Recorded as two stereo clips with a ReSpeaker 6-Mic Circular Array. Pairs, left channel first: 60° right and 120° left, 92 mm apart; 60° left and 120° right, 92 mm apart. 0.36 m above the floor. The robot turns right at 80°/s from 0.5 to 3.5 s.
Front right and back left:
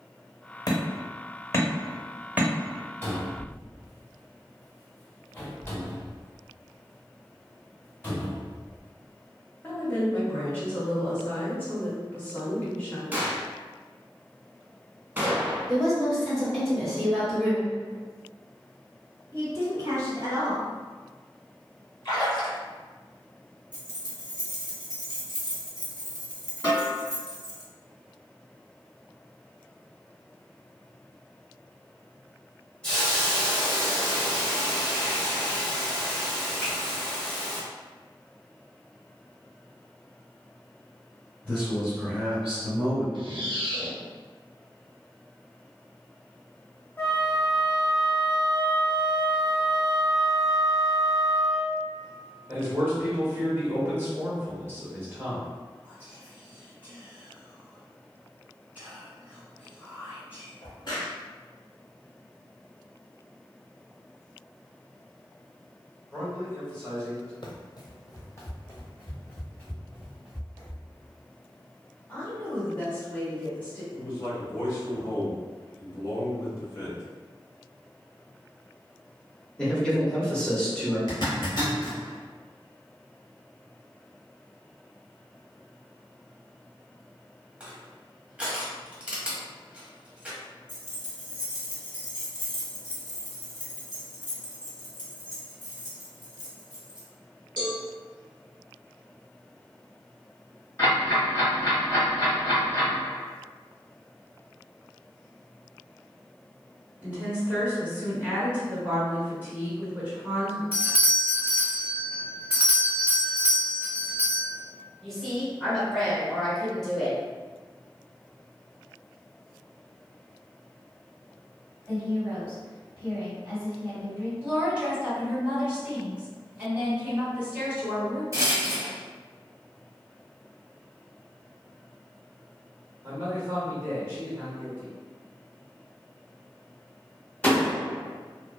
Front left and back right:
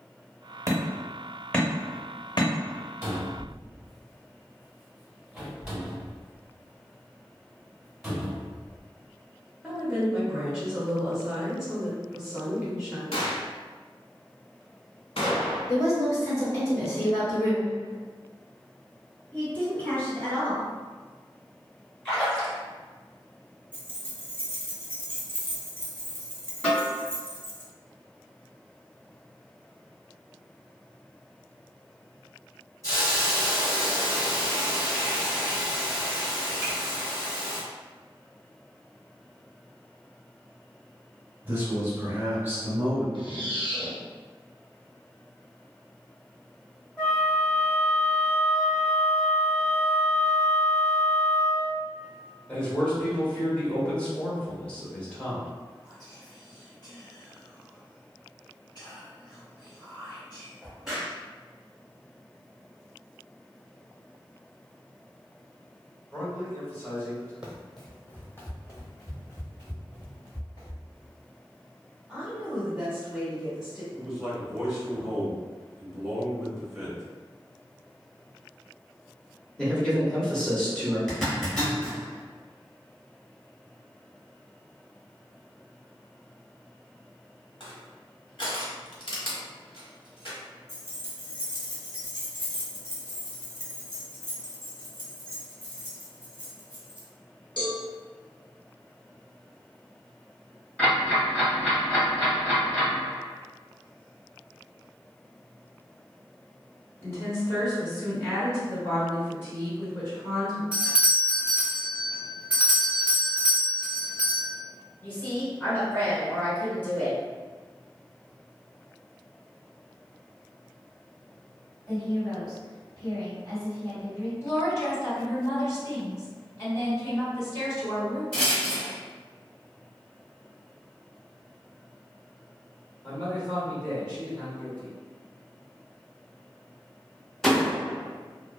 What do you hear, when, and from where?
0.7 s hammering: 85° right, 0.5 m; by 2.5 s 60° left, 0.5 m
3.0 s a cupboard door: 80° right, 1.3 m; by 8.9 s 40° right, 1.3 m
9.6 s a woman speaking: 45° right, 1.0 m
13.1 s a gunshot: 50° left, 0.7 m
15.7 s a woman speaking: 25° left, 1.4 m
19.3 s a woman speaking: 115° left, 1.7 m
22.1 s a splash: 15° right, 1.8 m
23.7 s keys jangling: 120° left, 0.6 m
26.6 s a snare drum: 15° right, 1.9 m
32.8 s a hiss: 20° left, 1.9 m
36.6 s a finger snap: 10° left, 1.4 m
41.5 s a man speaking: 165° right, 1.2 m
43.1 s a squeak: 90° left, 1.1 m
47.0 s a flute: 10° right, 1.0 m
52.5 s a man speaking: 115° left, 0.9 m
55.8 s whispering: 50° left, 1.5 m
60.6 s a crack: 35° right, 1.0 m
66.1 s a man speaking: 5° left, 1.3 m
67.4 s running footsteps: 40° right, 0.6 m; by 70.8 s 25° left, 1.9 m
72.1 s a woman speaking: 60° right, 1.3 m
73.9 s a man speaking: 30° right, 1.2 m
79.6 s a man speaking: 10° right, 0.9 m
81.1 s a zipper: 25° right, 1.4 m
87.6 s crushing: 45° left, 0.8 m
90.7 s keys jangling: 110° left, 1.1 m
97.6 s a cowbell: 85° left, 1.0 m
100.8 s ticking: 10° right, 1.6 m
107.0 s a woman speaking: 70° left, 1.2 m
110.7 s a doorbell: straight behind, 1.3 m
115.0 s a woman speaking: 20° left, 0.8 m
121.9 s a woman speaking: 70° left, 1.7 m
124.4 s a woman speaking: 55° left, 1.0 m
128.3 s a rattle: 125° left, 1.5 m
133.0 s a man speaking: 85° left, 0.9 m
137.4 s a door slam: 20° right, 0.5 m